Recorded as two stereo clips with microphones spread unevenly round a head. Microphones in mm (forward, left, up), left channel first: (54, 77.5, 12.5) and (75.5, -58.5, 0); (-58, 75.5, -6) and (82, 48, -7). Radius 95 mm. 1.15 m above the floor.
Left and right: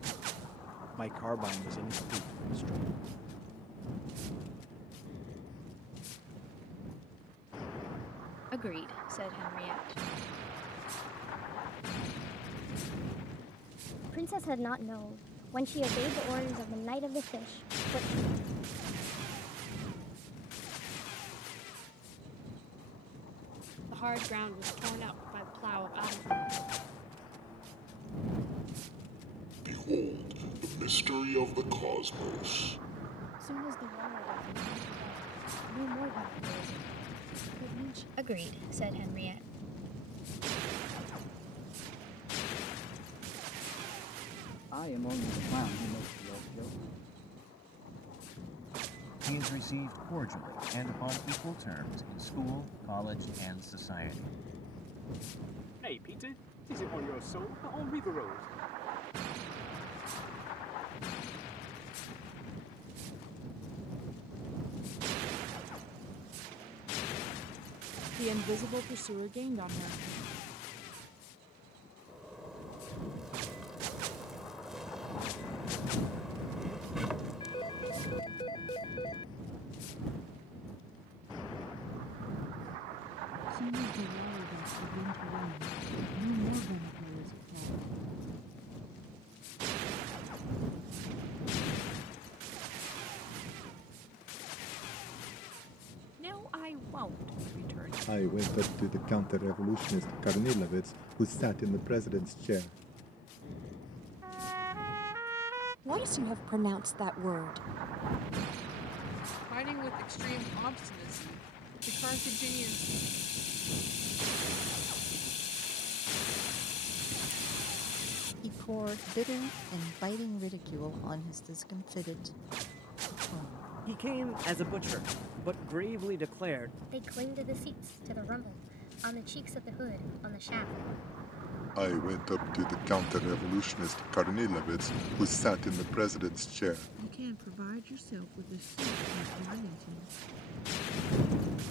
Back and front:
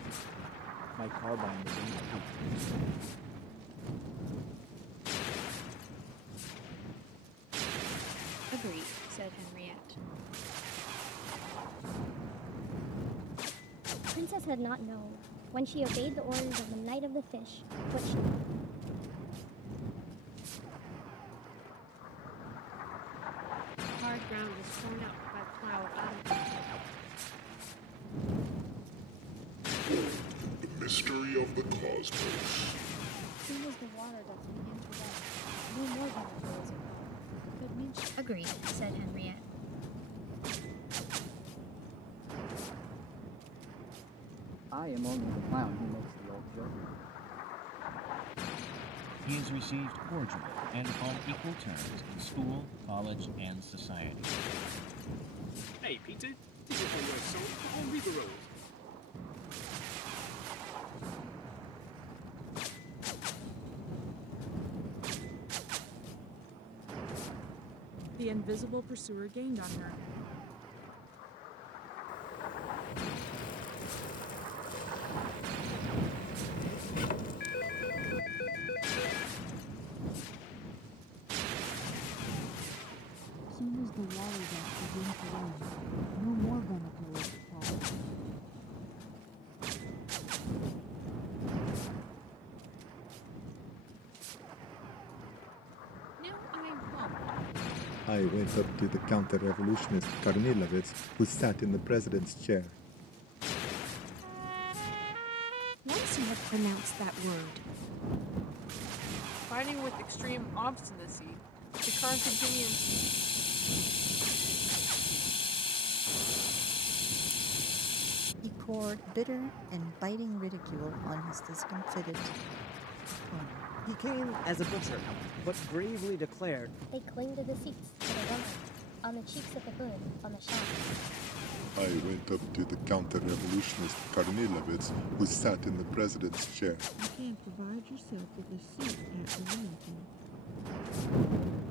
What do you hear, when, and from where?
1.0 s a man speaking: 5° left
8.5 s a woman speaking: 15° left
14.1 s a woman speaking: 25° left
23.9 s a woman speaking: 55° right
26.3 s a piano: 25° left
29.6 s a man speaking: 40° right
33.4 s a woman speaking: 135° right
38.2 s a woman speaking: 50° right
44.7 s a man speaking: 50° left
49.3 s a man speaking: 35° left
55.8 s a man speaking: 175° left
68.2 s a woman speaking: 35° right
72.1 s a zipper: 170° right
77.4 s a phone ringing: 170° left
83.5 s a woman speaking: 120° right
96.2 s a woman speaking: 5° right
98.1 s a man speaking: 150° left
104.2 s a trumpet: 15° right
105.8 s a woman speaking: 20° right
109.5 s a woman speaking: 95° left
111.8 s frying: 130° left
118.4 s a woman speaking: 45° left
123.9 s a man speaking: 135° right
126.9 s a woman speaking: 120° right
131.8 s a man speaking: 15° left
137.0 s a woman speaking: 75° right